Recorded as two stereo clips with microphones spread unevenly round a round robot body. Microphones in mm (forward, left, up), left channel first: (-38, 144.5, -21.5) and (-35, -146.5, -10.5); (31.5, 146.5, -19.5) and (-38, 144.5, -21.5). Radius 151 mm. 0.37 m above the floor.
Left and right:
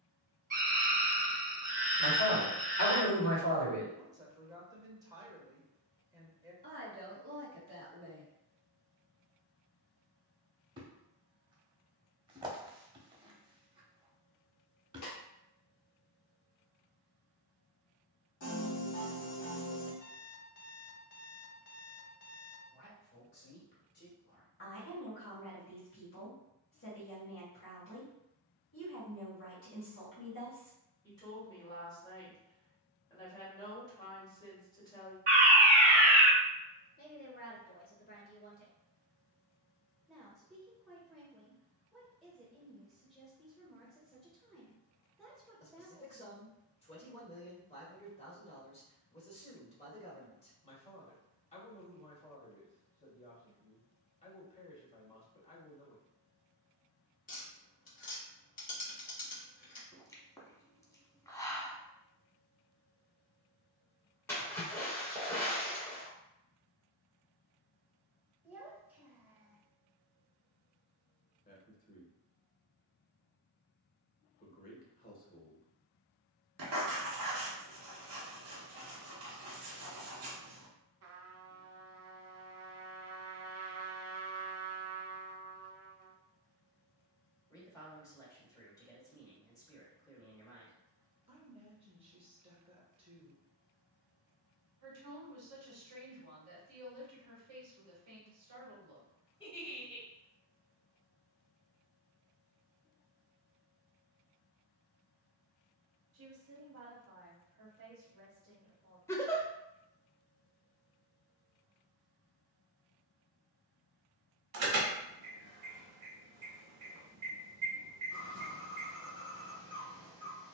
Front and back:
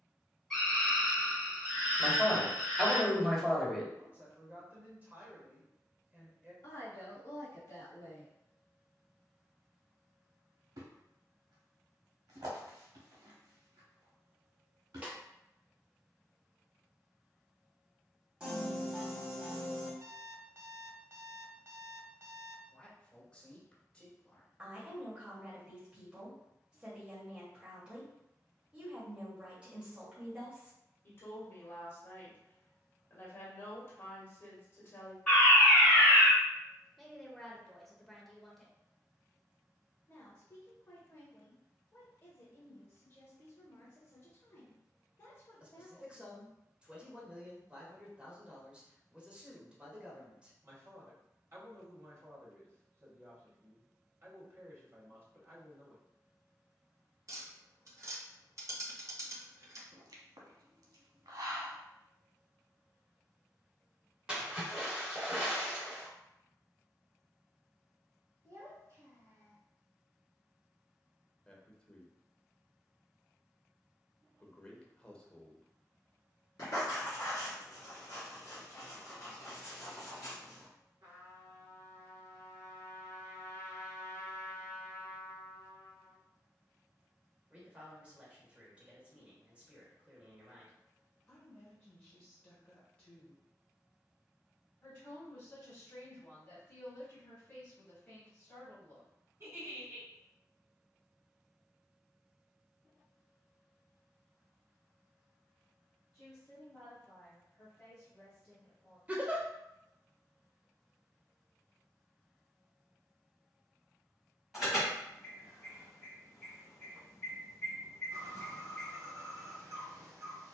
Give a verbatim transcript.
My father. I don't know who my father is. Once I forgot them entirely, and it... I don't like it that way. White folks ain't particular. I am no comrade of these people, said the young man proudly. You have no right to insult me thus. You told me last night, and I've had no time since to tell you. Maybe they were out of boys at the Brandiolate. Now, speaking quite frankly, what is it in you to suggest these remarks at such a time? That's what baffles me. A specific sum, twenty-one million five hundred thousand dollars, was assumed by the government. My father. I will know who my father is, said the obstinate youth. I will perish if I must, but I will know it. Chapter three. A Great Household. Read the following selection through to get its meaning and spirit clearly in your mind. I imagine she's stuck up, too. Her tone was such a strange one that Theo lifted her face with a faint, startled look. She was sitting by the fire, her face resting upon...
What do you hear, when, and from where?
0.5 s a scream: 65° right, 1.0 m; by 3.0 s 170° left, 1.3 m
2.0 s a man speaking: 100° left, 1.9 m
4.0 s a woman speaking: 160° right, 0.9 m
6.6 s a woman speaking: 35° right, 1.6 m
10.8 s a thud: 165° right, 0.8 m
15.0 s a snare drum: 115° left, 1.9 m
18.4 s a piano: 110° left, 1.9 m
20.0 s an alarm clock: 140° left, 0.9 m
22.7 s a man speaking: 75° left, 1.7 m
24.6 s a woman speaking: 115° left, 1.7 m
31.0 s a woman speaking: 25° left, 1.5 m
35.3 s a fire alarm: 70° right, 1.9 m
37.0 s a woman speaking: 90° left, 1.1 m
40.1 s a woman speaking: 5° left, 0.9 m
45.6 s a man speaking: 130° left, 1.3 m
50.6 s a man speaking: 150° left, 1.8 m
57.3 s tapping: 150° left, 1.8 m
59.9 s a pop: 170° left, 0.9 m
64.3 s a splash: 150° left, 1.5 m
68.4 s a child speaking: 170° right, 1.2 m
71.5 s a man speaking: 65° left, 0.9 m
76.6 s writing: 55° right, 1.5 m
81.0 s a trumpet: 125° right, 0.7 m
87.5 s a man speaking: 150° left, 1.4 m
91.3 s a woman speaking: 45° right, 0.8 m
94.8 s a woman speaking: 65° right, 1.4 m
99.4 s a giggle: 155° left, 2.0 m
106.1 s a woman speaking: 70° right, 1.1 m
109.1 s a giggle: 155° left, 0.6 m
114.5 s an alarm: 90° right, 1.5 m
118.1 s a bird: 160° left, 1.4 m